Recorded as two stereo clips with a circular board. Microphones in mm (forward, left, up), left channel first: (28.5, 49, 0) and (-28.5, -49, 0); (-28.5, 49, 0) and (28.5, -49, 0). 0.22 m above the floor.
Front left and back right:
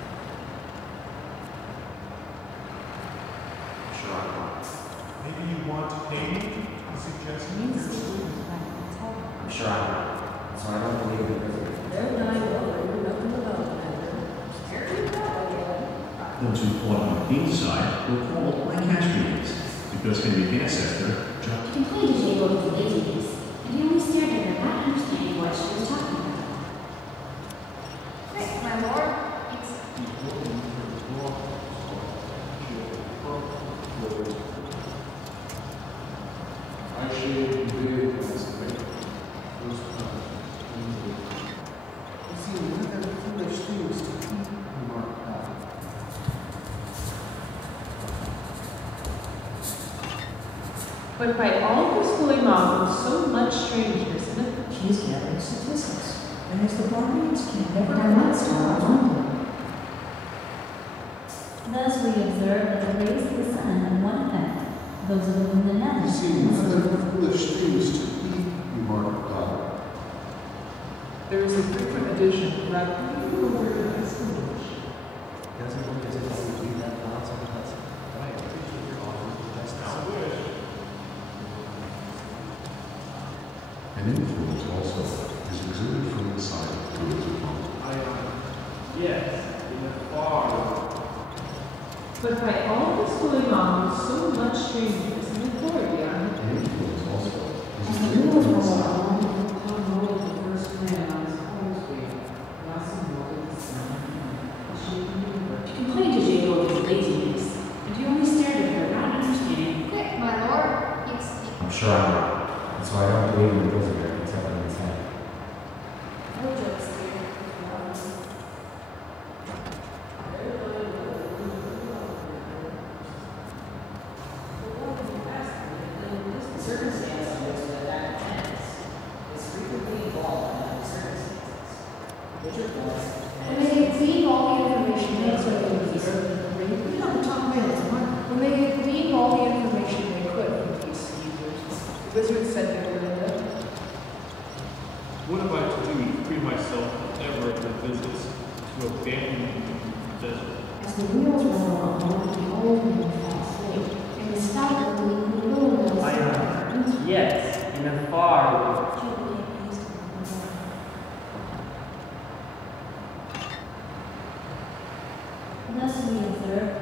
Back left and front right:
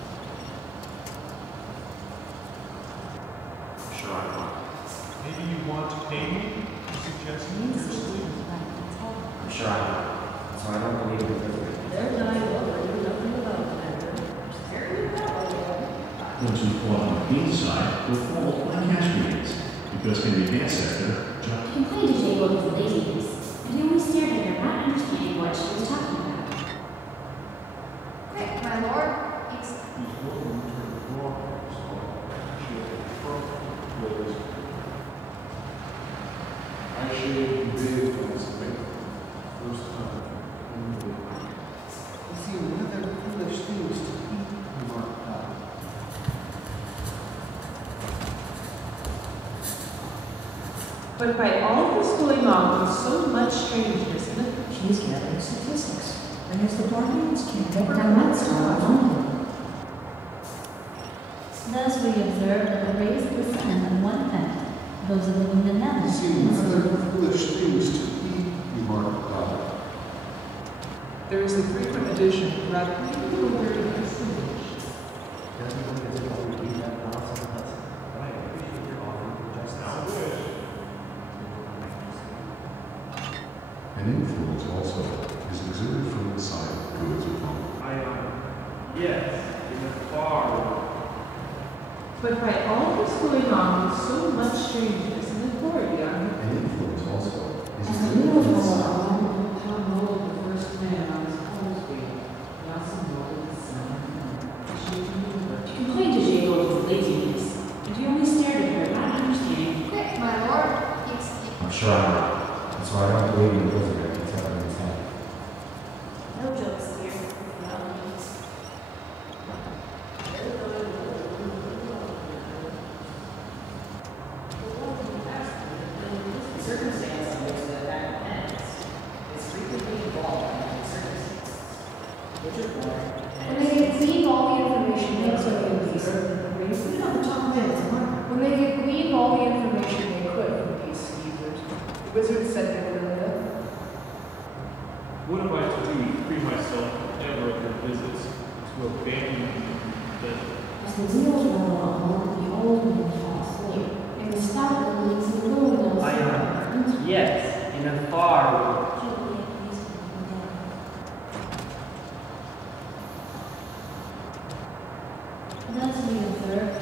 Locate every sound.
3.8 s a man speaking: 100° right, 1.1 m
5.2 s a man speaking: 125° right, 1.2 m
7.5 s a woman speaking: 165° left, 1.1 m
9.4 s a man speaking: 80° right, 1.7 m
11.9 s a woman speaking: 60° left, 1.2 m
14.6 s a woman speaking: 125° left, 1.8 m
16.4 s a man speaking: 30° right, 2.5 m
21.6 s a woman speaking: 80° left, 1.4 m
28.3 s a woman speaking: 5° right, 1.3 m
30.0 s a man speaking: 20° left, 1.1 m
36.9 s a man speaking: 60° left, 1.6 m
42.3 s a man speaking: 85° left, 1.0 m
45.8 s writing: 135° right, 0.7 m
51.2 s a woman speaking: 60° right, 1.0 m
54.7 s a man speaking: 55° left, 2 m
57.9 s a woman speaking: 5° left, 1.9 m
61.6 s a woman speaking: 140° right, 1.4 m
66.0 s a man speaking: 80° left, 1.4 m
71.3 s a woman speaking: 150° right, 0.9 m
73.0 s a woman speaking: 10° left, 1.5 m
75.5 s a man speaking: 150° left, 0.9 m
79.7 s a man speaking: 140° left, 1.8 m
84.0 s a man speaking: 135° left, 1.2 m
87.8 s a man speaking: 40° left, 1.6 m
92.2 s a woman speaking: 65° left, 2 m
96.4 s a man speaking: 60° left, 2.5 m
97.9 s a woman speaking: 30° right, 0.9 m
99.5 s a woman speaking: 110° left, 2 m
105.7 s a woman speaking: 95° left, 2.5 m
109.9 s a woman speaking: 85° right, 1.9 m
111.6 s a man speaking: 65° right, 1.9 m
116.3 s a woman speaking: 30° left, 1.4 m
120.3 s a woman speaking: 75° left, 1.5 m
126.5 s a man speaking: 65° left, 1.2 m
133.5 s a woman speaking: 95° left, 1.7 m
135.1 s a woman speaking: 140° left, 1.6 m
136.8 s a man speaking: 125° left, 2 m
138.3 s a woman speaking: 20° right, 1.4 m
145.3 s a man speaking: 25° right, 1.5 m
150.8 s a woman speaking: 120° left, 1.9 m
156.0 s a man speaking: 85° left, 0.9 m
159.0 s a woman speaking: 150° left, 1.4 m
165.7 s a woman speaking: straight ahead, 1.7 m